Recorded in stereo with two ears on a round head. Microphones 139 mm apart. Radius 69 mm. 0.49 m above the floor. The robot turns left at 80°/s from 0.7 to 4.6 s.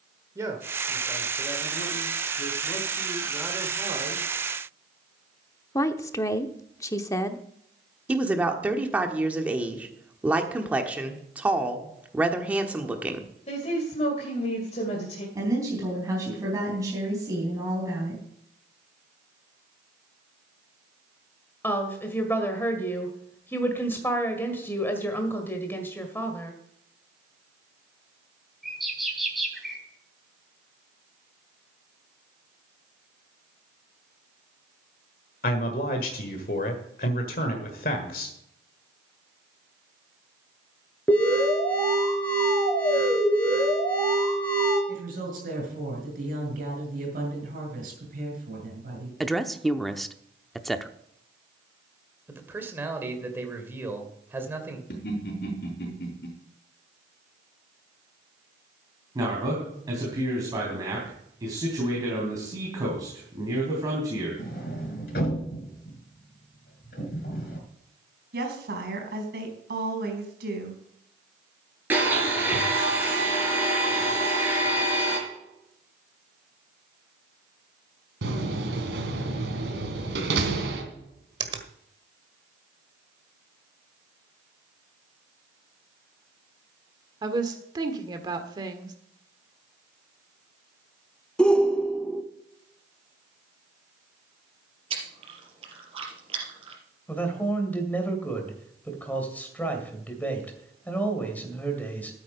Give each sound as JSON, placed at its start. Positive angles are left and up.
{"t": 0.3, "sound": "a man speaking", "azimuth_deg": -155, "distance_m": 1.9}
{"t": 5.8, "sound": "a woman speaking", "side_deg": 20, "distance_m": 0.9}
{"t": 8.1, "sound": "a woman speaking", "side_deg": -10, "distance_m": 1.4}
{"t": 13.5, "sound": "a woman speaking", "side_deg": 45, "distance_m": 2.5}
{"t": 15.3, "sound": "a woman speaking", "side_deg": -20, "distance_m": 4.0}
{"t": 21.6, "sound": "a woman speaking", "side_deg": 15, "distance_m": 1.7}
{"t": 28.6, "sound": "a bird", "side_deg": 0, "distance_m": 2.5}
{"t": 35.4, "sound": "a man speaking", "side_deg": 60, "distance_m": 1.6}
{"t": 41.1, "sound": "an alarm", "side_deg": 10, "distance_m": 5.5}
{"t": 44.9, "sound": "a woman speaking", "side_deg": -55, "distance_m": 6.5}
{"t": 49.2, "sound": "a woman speaking", "side_deg": 0, "distance_m": 0.7}
{"t": 52.3, "sound": "a man speaking", "side_deg": -15, "distance_m": 2.0}
{"t": 54.9, "sound": "laughter", "side_deg": 70, "distance_m": 4.0}
{"t": 59.1, "sound": "a man speaking", "side_deg": -25, "distance_m": 3.5}
{"t": 64.4, "sound": "a sliding door", "side_deg": 70, "distance_m": 5.0}
{"t": 68.3, "sound": "a woman speaking", "side_deg": -70, "distance_m": 4.5}
{"t": 71.9, "sound": "a blender", "side_deg": -10, "distance_m": 5.5}
{"t": 78.2, "sound": "a door slam", "side_deg": -80, "distance_m": 3.0}
{"t": 81.4, "sound": "a finger snap", "side_deg": -30, "distance_m": 1.6}
{"t": 87.2, "sound": "a woman speaking", "side_deg": -30, "distance_m": 1.7}
{"t": 91.4, "sound": "a shout", "side_deg": 5, "distance_m": 0.9}
{"t": 94.9, "sound": "chewing", "side_deg": -40, "distance_m": 3.5}
{"t": 97.1, "sound": "a man speaking", "side_deg": 10, "distance_m": 2.5}